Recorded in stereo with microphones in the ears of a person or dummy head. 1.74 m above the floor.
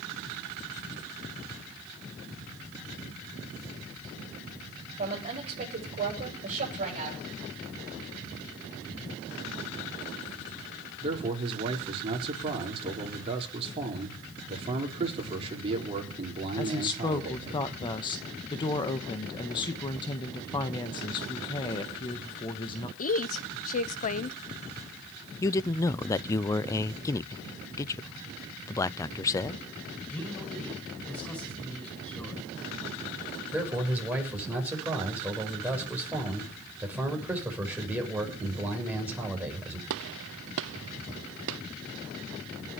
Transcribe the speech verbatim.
From an unexpected quarter, a shot rang out. Therefore, his wife was not surprised, although the dusk was falling, that Farmer Christopher should be at work in Blind Man's As he spoke or thought thus, the door opened, and the superintendent of finances, Fouquet, appeared before his mother. Eat? She exclaimed. You didn't know that you were a guinea pig, did you? The Black Doctor said. Therefore, his wife was not surprised, although the dusk was falling, that Farmer Christopher should be at work in Blind Man's Holiday. As he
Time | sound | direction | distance
5.0 | a woman speaking | 35° right (ahead or behind) | 7.5 m
11.0 | a man speaking | 35° right (ahead or behind) | 4.5 m
16.6 | a woman speaking | 25° left (ahead or behind) | 1.3 m
23.0 | a woman speaking | 40° left (ahead or behind) | 0.9 m
25.4 | a man speaking | 15° left (ahead or behind) | 0.6 m
30.1 | a man speaking | 10° left (ahead or behind) | 10 m
33.5 | a man speaking | 10° right (ahead or behind) | 6 m
39.9 | a gunshot | 75° right (ahead or behind) | 0.7 m